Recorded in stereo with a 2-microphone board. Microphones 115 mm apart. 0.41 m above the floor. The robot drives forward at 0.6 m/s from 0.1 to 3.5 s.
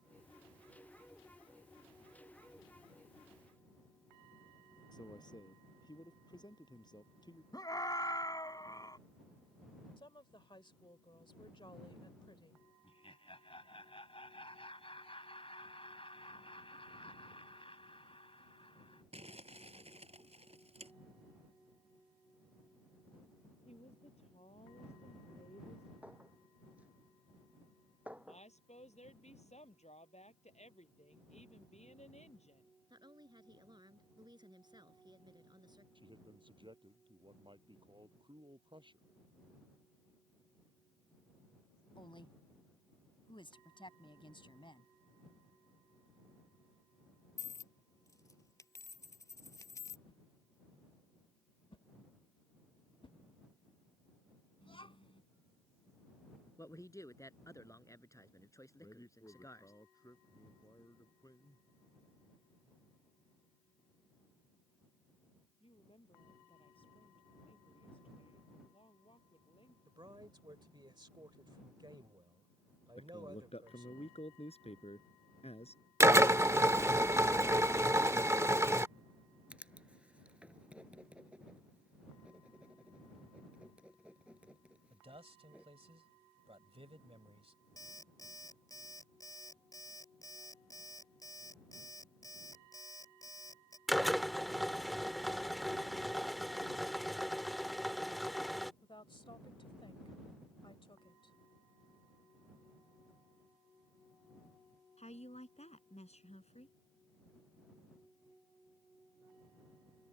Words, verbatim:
So I say, he would have presented himself to you. Some of the high school girls were jolly and pretty. He was the tallest and bravest. I suppose there'd be some drawback to everything, even being an Injun. Not only had he alarmed Louise and himself, he admitted on the circuit. She had been subjected to what might be called cruel pressure. Only, who is to protect me against your men? What would he do with that other long advertisement of choice liquors and cigars? Ready for the trial trip, he inquired of Quentin. You remember that I sprained my ankle yesterday on a long walk with Link? The brides were to be escorted from Gamewell by the no other looked up person. From a week-old newspaper as... The dust in places brought vivid memories. Without stopping to think, I took it. How you like that, Master Humphrey?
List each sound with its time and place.
4.9 s a man speaking: 40° left (ahead or behind)
7.5 s a scream: 35° left (ahead or behind)
10.0 s a woman speaking: 50° left (ahead or behind)
12.8 s laughter: 55° left (ahead or behind)
19.1 s crumpling: 70° right (ahead or behind)
23.6 s a woman speaking: 70° left (ahead or behind)
26.0 s a clink: 10° right (ahead or behind)
28.3 s a woman speaking: 80° left
32.9 s a woman speaking: 40° right (ahead or behind)
36.0 s a man speaking: 45° right (ahead or behind)
42.0 s a woman speaking: 50° left (ahead or behind)
47.4 s a dropped coin: 30° left (ahead or behind)
50.1 s a whoosh: 50° left (ahead or behind)
54.6 s a child speaking: 55° left (ahead or behind)
56.6 s a man speaking: 30° left (ahead or behind)
58.8 s a man speaking: 35° left (ahead or behind)
65.6 s a woman speaking: 55° left (ahead or behind)
69.8 s a man speaking: 40° right (ahead or behind)
73.0 s a man speaking: 65° left (ahead or behind)
76.0 s a drill: 25° right (ahead or behind)
79.5 s writing: 10° right (ahead or behind)
84.9 s a man speaking: 60° right (ahead or behind)
87.8 s an alarm clock: 30° left (ahead or behind)
93.9 s a drill: centre (ahead or behind)
98.8 s a woman speaking: 50° left (ahead or behind)
105.0 s a woman speaking: 75° left (ahead or behind)